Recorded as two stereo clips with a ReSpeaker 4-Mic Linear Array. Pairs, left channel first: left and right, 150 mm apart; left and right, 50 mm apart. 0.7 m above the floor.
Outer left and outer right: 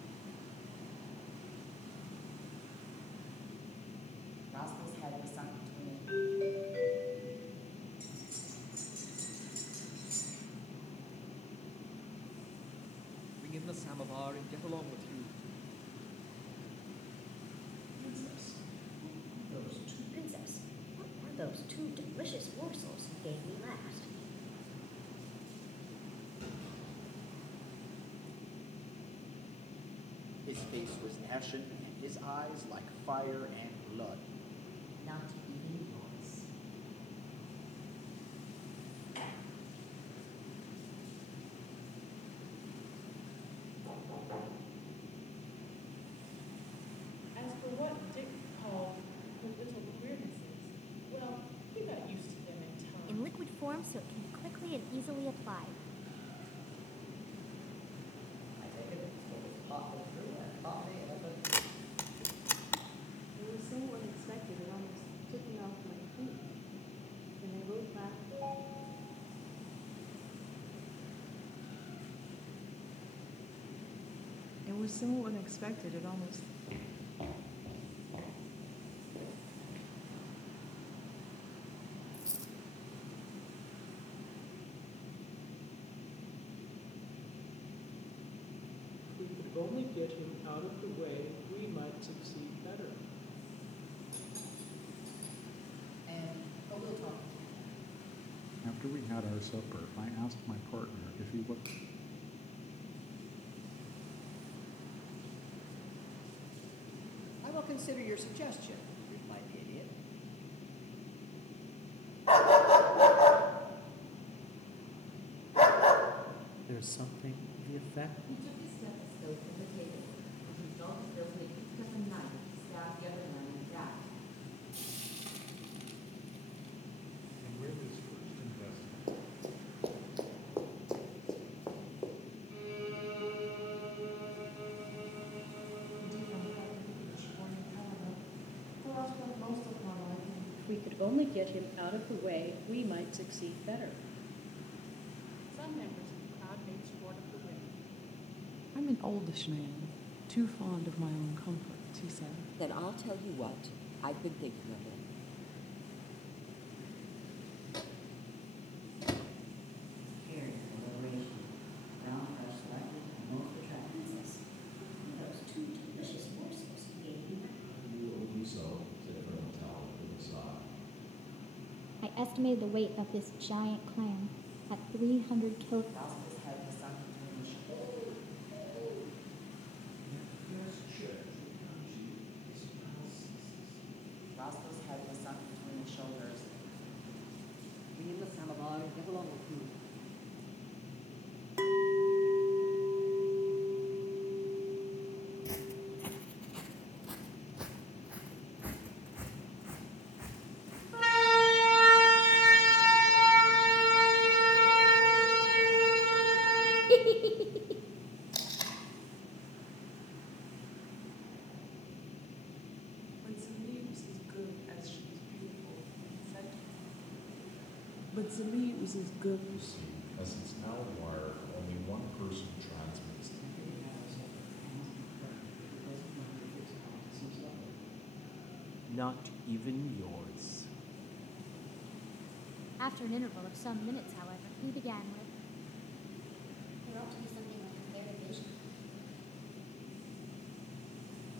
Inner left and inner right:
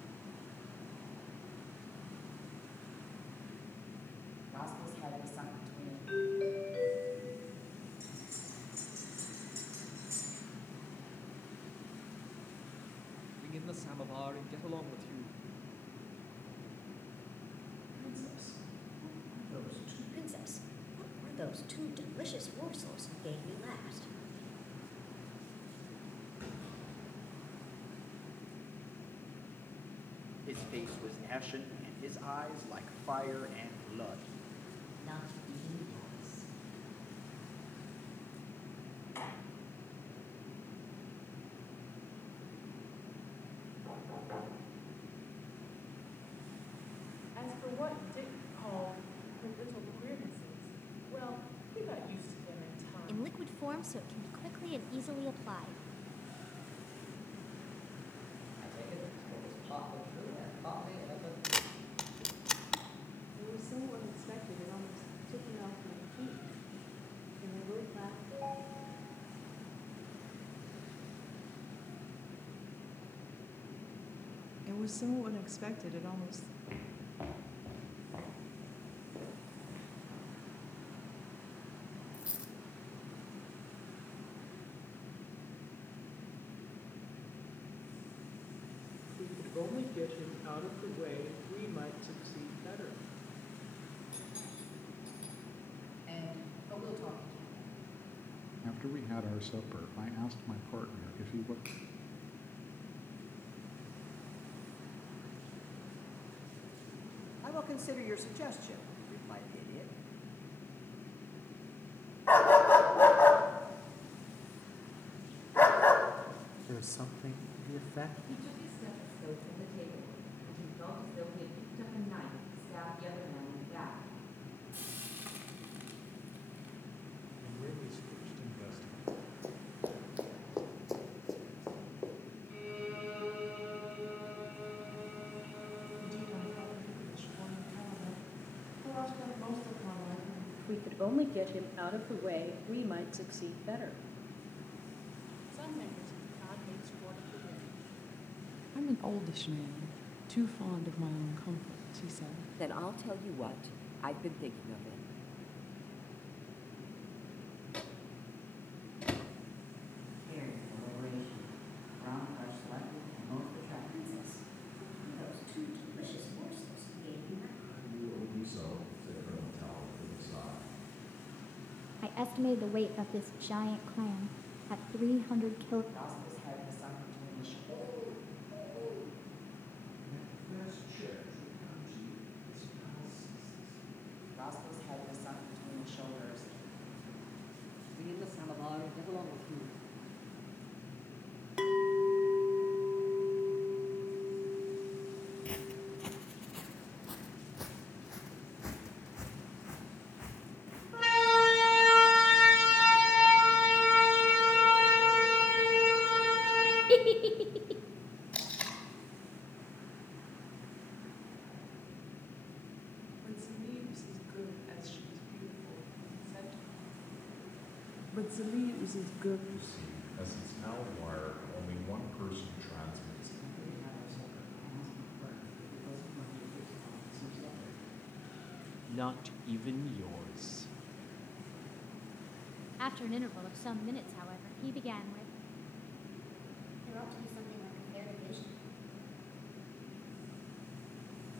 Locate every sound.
4.5 s a woman speaking: centre (ahead or behind), 5.5 m
6.1 s a doorbell: 15° left (ahead or behind), 5 m
8.0 s cutlery clinking: 65° right (ahead or behind), 8.5 m
13.4 s a man speaking: centre (ahead or behind), 0.9 m
18.0 s a woman speaking: 40° right (ahead or behind), 5.5 m
20.1 s a woman speaking: 10° right (ahead or behind), 2.5 m
26.4 s a clunk: 50° right (ahead or behind), 9 m
30.5 s a man speaking: 30° right (ahead or behind), 1.4 m
35.0 s a woman speaking: 20° right (ahead or behind), 4.5 m
39.1 s a gunshot: 60° left (ahead or behind), 1.2 m
43.9 s knocking: 40° right (ahead or behind), 8.5 m
47.4 s a woman speaking: 60° left (ahead or behind), 3 m
53.1 s a woman speaking: 10° right (ahead or behind), 0.5 m
58.6 s a man speaking: 15° right (ahead or behind), 3.5 m
61.4 s a camera shutter: 15° left (ahead or behind), 0.7 m
63.4 s a woman speaking: 15° right (ahead or behind), 1.5 m
68.3 s a ringtone: 40° right (ahead or behind), 8 m
74.7 s a woman speaking: 5° left (ahead or behind), 0.9 m
76.7 s footsteps: 45° right (ahead or behind), 4.5 m; by 80.2 s 70° right (ahead or behind), 5 m
82.1 s a dropped coin: 25° right (ahead or behind), 1.2 m
89.1 s a woman speaking: 40° left (ahead or behind), 2 m
94.1 s cutlery clinking: 20° right (ahead or behind), 6 m
96.1 s a man speaking: 25° left (ahead or behind), 4 m
98.6 s a man speaking: 20° left (ahead or behind), 0.8 m
101.7 s a finger snap: 35° right (ahead or behind), 6 m
107.4 s a man speaking: 60° left (ahead or behind), 1.3 m
112.3 s a dog barking: 45° left (ahead or behind), 2 m
116.7 s a man speaking: 65° left (ahead or behind), 1.3 m
118.3 s a woman speaking: 20° left (ahead or behind), 6.5 m
124.7 s frying: 45° right (ahead or behind), 1.9 m
127.4 s a man speaking: 10° left (ahead or behind), 3 m
129.1 s running footsteps: 70° right (ahead or behind), 2 m; by 132.1 s 15° left (ahead or behind), 3 m
132.5 s a violin: 25° right (ahead or behind), 4.5 m
136.0 s a woman speaking: 20° left (ahead or behind), 5 m
140.6 s a woman speaking: 60° right (ahead or behind), 1.0 m
145.5 s a woman speaking: 5° left (ahead or behind), 2 m
148.8 s a woman speaking: 5° right (ahead or behind), 0.7 m
152.6 s a woman speaking: 35° left (ahead or behind), 0.8 m
157.7 s a microwave: 25° left (ahead or behind), 0.9 m
160.0 s a man speaking: 75° right (ahead or behind), 5.5 m
163.9 s a woman speaking: 45° right (ahead or behind), 6.5 m
167.6 s a man speaking: 45° right (ahead or behind), 8 m
172.0 s a woman speaking: 40° right (ahead or behind), 0.6 m
175.9 s a woman speaking: 15° right (ahead or behind), 5.5 m
177.7 s a bird: 40° right (ahead or behind), 2.5 m
180.0 s a man speaking: 80° right, 4 m
184.4 s a woman speaking: centre (ahead or behind), 4 m
188.0 s a man speaking: 10° right (ahead or behind), 1.4 m
191.6 s a clink: 20° right (ahead or behind), 0.8 m
195.4 s footsteps: 25° left (ahead or behind), 1.1 m; by 200.8 s 20° right (ahead or behind), 3.5 m
200.9 s a siren: 5° left (ahead or behind), 3 m; by 206.8 s 40° right (ahead or behind), 8.5 m
206.9 s a giggle: 20° left (ahead or behind), 0.9 m
208.3 s tape being pulled: 25° left (ahead or behind), 3 m
213.2 s a woman speaking: centre (ahead or behind), 5 m
218.1 s a woman speaking: 40° left (ahead or behind), 1.0 m
219.5 s a man speaking: 40° left (ahead or behind), 3.5 m
223.4 s a man speaking: 55° right (ahead or behind), 6 m
228.9 s a woman speaking: 15° left (ahead or behind), 0.5 m
232.8 s a woman speaking: 20° left (ahead or behind), 0.5 m
236.8 s a woman speaking: 40° right (ahead or behind), 3.5 m